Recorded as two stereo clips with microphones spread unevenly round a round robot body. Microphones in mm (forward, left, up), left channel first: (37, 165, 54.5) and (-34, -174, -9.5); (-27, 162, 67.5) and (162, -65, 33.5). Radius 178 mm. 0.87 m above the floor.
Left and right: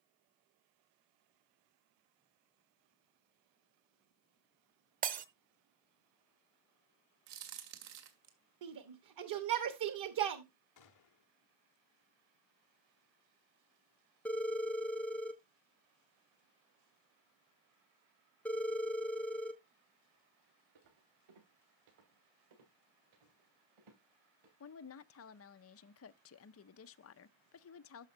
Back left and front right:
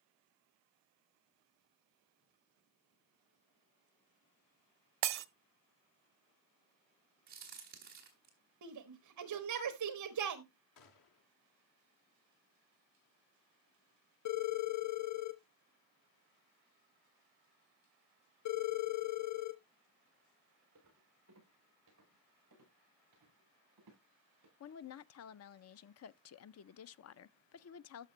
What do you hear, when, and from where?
5.0 s breaking glass: 30° right, 0.7 m
7.3 s a crack: 115° right, 2 m
8.6 s a shout: 75° right, 1.2 m
10.8 s a gunshot: 115° left, 1.2 m
14.2 s a phone ringing: 170° left, 0.8 m
20.8 s footsteps: 110° right, 5.5 m; by 24.5 s 85° right, 6.5 m
24.6 s a woman speaking: 125° left, 0.5 m